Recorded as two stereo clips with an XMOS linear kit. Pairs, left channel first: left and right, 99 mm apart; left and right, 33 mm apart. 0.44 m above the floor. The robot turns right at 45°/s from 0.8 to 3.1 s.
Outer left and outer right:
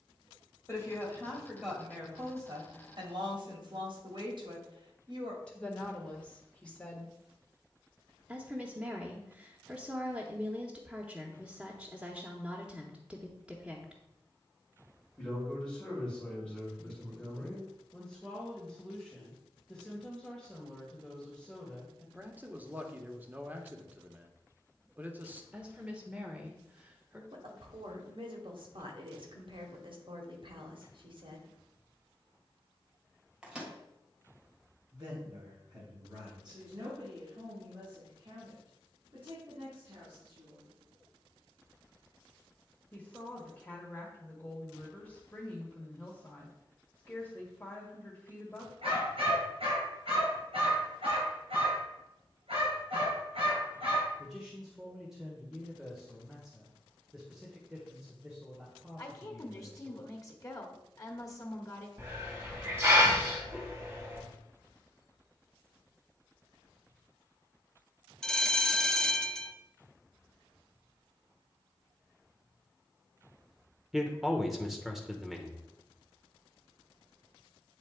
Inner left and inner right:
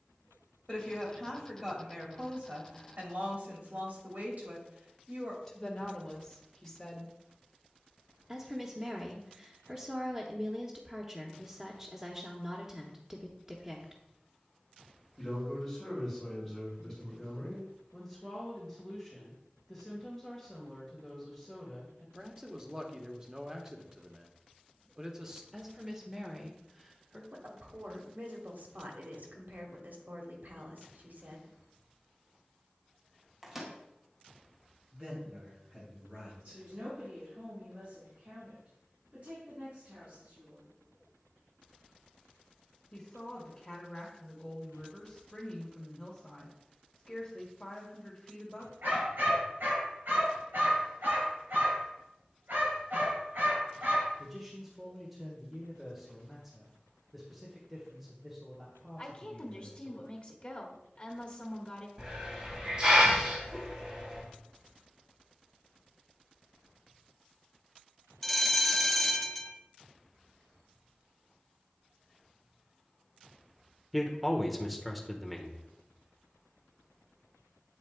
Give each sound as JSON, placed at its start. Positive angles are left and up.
{"t": 0.7, "sound": "a woman speaking", "azimuth_deg": 145, "distance_m": 2.5}
{"t": 5.5, "sound": "a woman speaking", "side_deg": 10, "distance_m": 1.4}
{"t": 8.3, "sound": "a woman speaking", "side_deg": -10, "distance_m": 0.9}
{"t": 15.2, "sound": "a man speaking", "side_deg": 5, "distance_m": 2.0}
{"t": 17.9, "sound": "a woman speaking", "side_deg": 0, "distance_m": 1.8}
{"t": 22.1, "sound": "a man speaking", "side_deg": -20, "distance_m": 0.8}
{"t": 25.5, "sound": "a woman speaking", "side_deg": -10, "distance_m": 1.2}
{"t": 27.3, "sound": "a woman speaking", "side_deg": -60, "distance_m": 1.6}
{"t": 33.4, "sound": "a microwave", "side_deg": -10, "distance_m": 1.5}
{"t": 34.9, "sound": "a man speaking", "side_deg": -50, "distance_m": 2.5}
{"t": 36.4, "sound": "a woman speaking", "side_deg": -55, "distance_m": 3.5}
{"t": 42.9, "sound": "a woman speaking", "side_deg": 15, "distance_m": 1.6}
{"t": 48.8, "sound": "a dog barking", "side_deg": -75, "distance_m": 3.5}
{"t": 54.2, "sound": "a man speaking", "side_deg": -5, "distance_m": 1.5}
{"t": 59.0, "sound": "a woman speaking", "side_deg": 35, "distance_m": 1.1}
{"t": 62.0, "sound": "a hiss", "side_deg": -25, "distance_m": 2.5}
{"t": 68.2, "sound": "a bell", "side_deg": 5, "distance_m": 0.6}
{"t": 73.9, "sound": "a man speaking", "side_deg": -5, "distance_m": 1.0}